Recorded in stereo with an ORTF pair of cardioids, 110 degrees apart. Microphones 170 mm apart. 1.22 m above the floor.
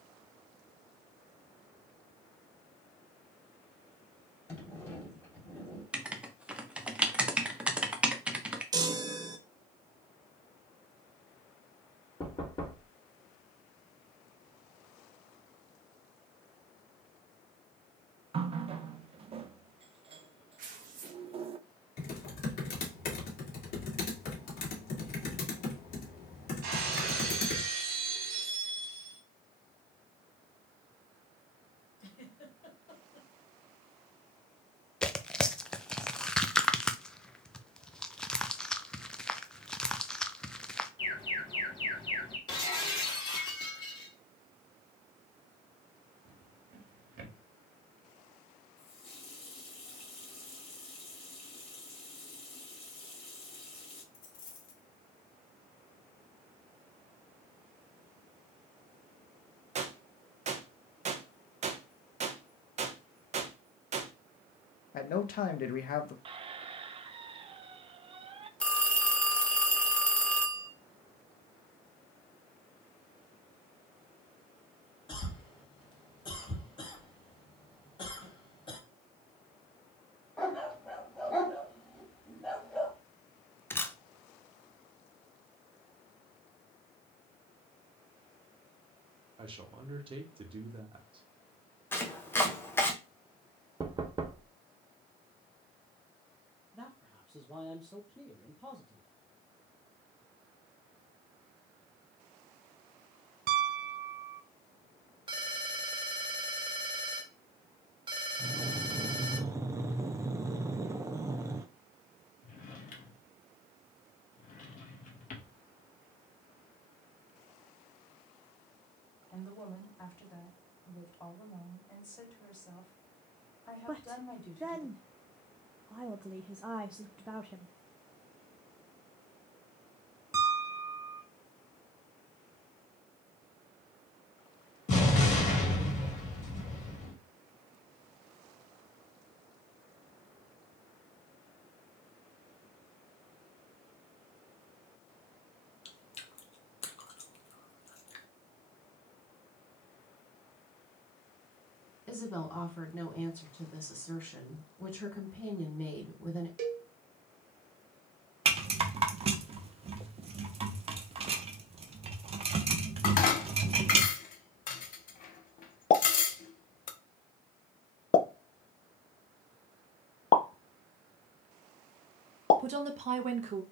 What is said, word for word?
At no time did we have the... I shall undertake to do that. Is why I'm so clear and positive. And the woman, after that, lived all alone and said to herself, I have but done my duty. Then... Wildly his eyes looked about him. Isabel offered no answer to this assertion, which her companion made with an... Put on the pie when cool.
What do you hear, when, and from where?
4.5 s a sliding door: 15° left, 2.5 m
5.9 s writing: 5° right, 0.8 m
8.7 s a chime: 25° right, 0.7 m
12.2 s knocking: 25° left, 2.0 m
18.3 s a running tap: 35° right, 0.7 m
20.6 s tearing paper: 55° right, 1.2 m
22.0 s typing on a keyboard: 60° left, 1.9 m
26.6 s breaking glass: 65° right, 2 m
32.0 s a giggle: 50° left, 2 m
35.0 s tearing paper: 5° left, 0.5 m
41.0 s an alarm: 30° left, 1.5 m
42.5 s breaking glass: 25° left, 2 m
46.2 s a drawer: 60° right, 1.8 m
48.8 s a running tap: 35° left, 2 m
54.1 s a dropped coin: 65° left, 1.6 m
59.8 s a gunshot: 45° right, 1.0 m
64.9 s a man speaking: 60° left, 1.0 m
66.2 s a squeak: 35° right, 0.5 m
68.6 s a phone ringing: 5° left, 1.0 m
75.1 s a cough: 30° left, 2.5 m
80.4 s a dog barking: 5° left, 2.5 m
83.7 s a camera shutter: 15° left, 0.5 m
89.4 s a man speaking: 30° right, 1.5 m
91.9 s chopping: 15° left, 1.1 m
93.8 s knocking: 25° right, 0.9 m
96.7 s a man speaking: straight ahead, 1.0 m
103.5 s a piano: 70° right, 0.6 m
105.3 s a ringtone: 30° right, 1.4 m
108.4 s breathing: 15° right, 0.7 m
112.4 s a drawer: 50° left, 1.6 m
119.3 s a woman speaking: 20° left, 2.5 m
123.9 s a woman speaking: 5° right, 0.6 m
130.3 s a piano: 15° right, 1.5 m
134.9 s an explosion: 45° left, 2 m
145.8 s chewing: 40° left, 1.2 m
152.1 s a woman speaking: 10° left, 2.5 m
156.6 s a cowbell: 55° right, 1.0 m
158.4 s a rattle: 35° right, 0.9 m
163.0 s dishes clattering: 55° left, 0.8 m
165.9 s a pop: 50° left, 0.6 m
172.6 s a woman speaking: 40° right, 1.1 m